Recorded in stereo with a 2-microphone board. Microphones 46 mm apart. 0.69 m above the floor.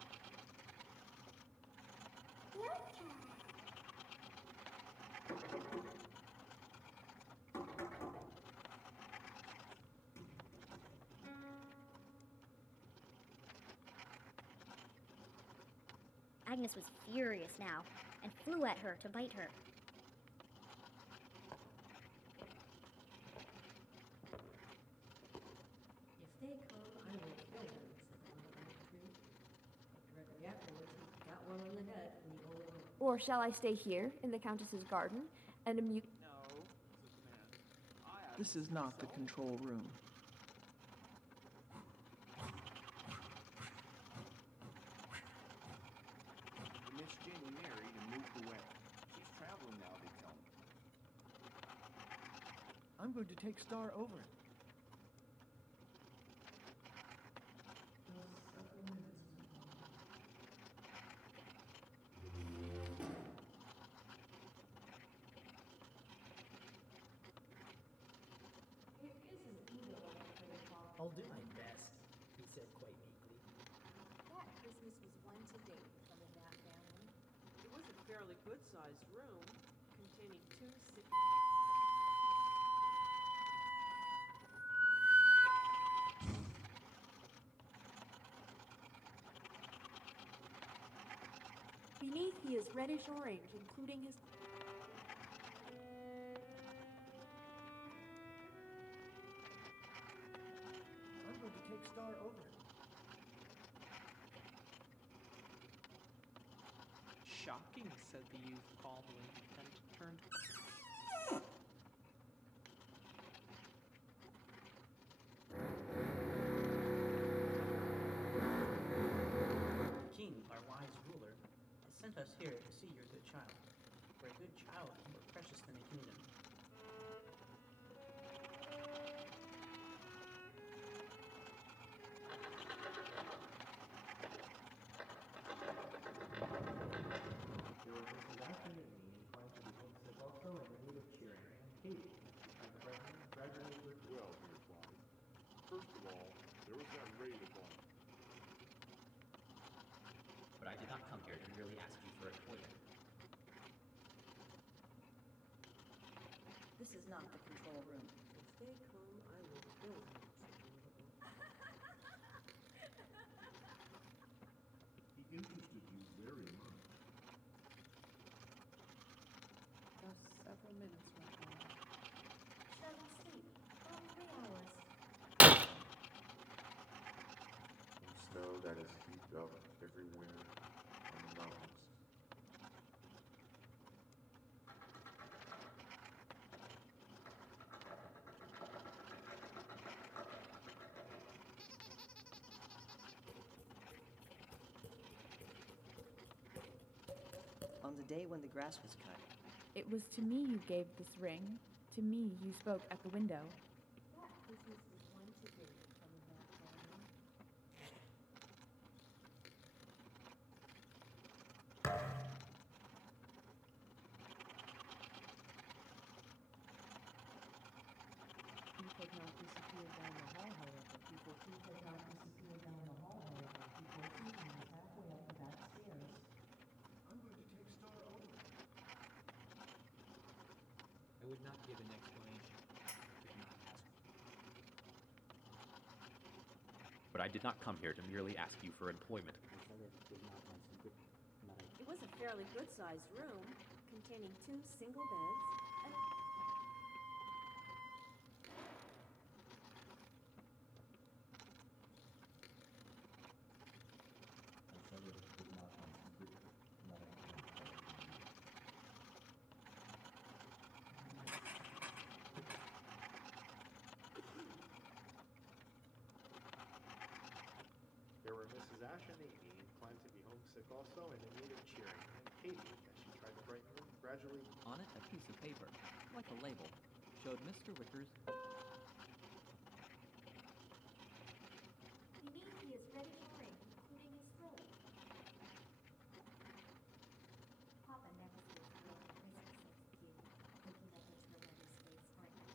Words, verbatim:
Agnes was furious now and flew at her to bite her. If they come, I will kill them, said the little oak tree. Directly afterwards, he got one on the head and the old one. Or shall I stay here in the Countess's garden and amuse? No, said the man. This is not the control room. Miss Jenny married and moved away. She's traveling now, they tell me. I'm going to take Star over. I'll do my best, he said quite meekly. That Christmas was one to date from the Knapp family. It was a fairly good-sized room, containing two sick... Beneath he is reddish-orange, including his... I'm going to take Star over. Shocking, said the youth calmly, and turned... The king, our wise ruler, has sent us here to see your good child. For a good child is more precious than a kingdom. Well, he replied. First of all, there was that raid upon him. But I did not come here to merely ask you for a toy. This is not the control room. If they come, I will kill them. He interested you very much. Just several minutes went by. Shall we sleep? About three hours. And snow that is heaped up everywhere on the mountains. On the day when the grass was cut. It was to me you gave this ring. To me you spoke at the window. That Christmas was one to date from that family. People had not disappeared down the hall, however. People had not disappeared down the hall, however. People seeing me halfway up the back stairs. I'm going to take Star over. I would not give an explanation. I did not ask you. But I did not come here to merely ask you for employment. It was a fairly good-sized room, containing two single beds and... There were Missus Ash and Amy, inclined to be homesick also, and in need of cheering, and Katie, as she tried to brighten them, gradually... On it, a piece of paper, like a label, showed Mister Wickers... Beneath he is reddish orange, including his throat. Papa never sees real Christmas like you, looking up into the mother's face, aren't you?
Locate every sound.
2.5 s a child speaking: 10° right (ahead or behind), 2.5 m
5.3 s knocking: 80° left, 8 m
11.2 s a guitar: 85° left, 5 m
16.5 s a woman speaking: 40° left (ahead or behind), 0.6 m
21.5 s footsteps: 65° left (ahead or behind), 3 m; by 25.5 s 50° left (ahead or behind), 6.5 m
26.2 s a woman speaking: 5° left (ahead or behind), 8 m
33.0 s a woman speaking: 35° right (ahead or behind), 0.6 m
36.1 s a man speaking: 65° right (ahead or behind), 1.6 m
38.4 s a woman speaking: 25° right (ahead or behind), 0.8 m
41.7 s a whoosh: 35° right (ahead or behind), 3.5 m
46.9 s a man speaking: 55° right (ahead or behind), 1.7 m
53.0 s a man speaking: 35° right (ahead or behind), 0.7 m
58.1 s a woman speaking: 65° left (ahead or behind), 9 m
62.1 s a door slam: 20° right (ahead or behind), 9.5 m
69.0 s a woman speaking: 5° right (ahead or behind), 6 m
71.0 s a man speaking: 40° left (ahead or behind), 3 m
74.3 s a woman speaking: 15° right (ahead or behind), 3.5 m
77.6 s a woman speaking: 25° right (ahead or behind), 1.8 m
81.1 s a flute: 35° right (ahead or behind), 1.0 m
86.2 s an explosion: 15° right (ahead or behind), 2.0 m
92.0 s a woman speaking: 45° right (ahead or behind), 1.2 m
94.3 s a violin: 35° left (ahead or behind), 6.5 m
101.2 s a man speaking: 40° left (ahead or behind), 3.5 m
107.2 s a woman speaking: 5° right (ahead or behind), 1.1 m
110.3 s a cupboard door: 60° left (ahead or behind), 1.1 m
115.5 s a drill: 10° left (ahead or behind), 5.5 m
120.0 s a man speaking: 15° right (ahead or behind), 2.5 m
126.7 s a violin: 65° left (ahead or behind), 2.5 m
132.3 s a squeak: 25° right (ahead or behind), 9 m
136.3 s snoring: 35° right (ahead or behind), 0.7 m
137.8 s a man speaking: 75° left (ahead or behind), 5.5 m
144.0 s a man speaking: 15° left (ahead or behind), 1.4 m
150.6 s a man speaking: centre (ahead or behind), 3.5 m
156.8 s a woman speaking: 30° right (ahead or behind), 3.5 m
158.3 s a woman speaking: 55° right (ahead or behind), 2.5 m
161.2 s laughter: 70° right (ahead or behind), 3 m
165.2 s a man speaking: 70° left (ahead or behind), 5 m
170.0 s a woman speaking: 40° left (ahead or behind), 1.8 m
172.7 s a woman speaking: 55° left (ahead or behind), 2.5 m
175.4 s breaking glass: 35° right (ahead or behind), 0.5 m
178.0 s a man speaking: 70° right (ahead or behind), 2.5 m
184.7 s a squeak: 70° left (ahead or behind), 5.5 m
191.6 s a squeak: 25° left (ahead or behind), 0.7 m
193.3 s tapping: 40° left (ahead or behind), 5.5 m
197.8 s a man speaking: 15° right (ahead or behind), 1.1 m
199.8 s a woman speaking: 40° right (ahead or behind), 0.5 m
204.1 s a woman speaking: 65° left (ahead or behind), 3.5 m
207.7 s tape being pulled: 5° right (ahead or behind), 9 m
211.8 s a thud: 80° left, 2.5 m
218.8 s a woman speaking: 5° left (ahead or behind), 1.0 m
221.4 s a woman speaking: 80° left, 6 m
227.1 s a man speaking: 25° right (ahead or behind), 7 m
231.2 s a man speaking: 15° right (ahead or behind), 2.5 m
232.9 s a clink: 65° left (ahead or behind), 1.1 m
237.1 s a man speaking: 35° left (ahead or behind), 0.6 m
239.5 s a man speaking: 50° left (ahead or behind), 1.6 m
241.8 s a woman speaking: 50° right (ahead or behind), 1.4 m
245.0 s a flute: 20° right (ahead or behind), 8 m
248.5 s a gunshot: 30° left (ahead or behind), 1.7 m
254.7 s a man speaking: 65° left (ahead or behind), 4 m
260.9 s dishes clattering: 40° right (ahead or behind), 3 m
264.1 s a cough: 15° left (ahead or behind), 6.5 m
268.2 s a man speaking: 10° right (ahead or behind), 1.9 m
274.6 s a man speaking: 25° left (ahead or behind), 0.6 m
278.3 s a piano: 20° right (ahead or behind), 0.6 m
282.2 s a woman speaking: 40° left (ahead or behind), 5.5 m
287.9 s a woman speaking: 85° left, 5 m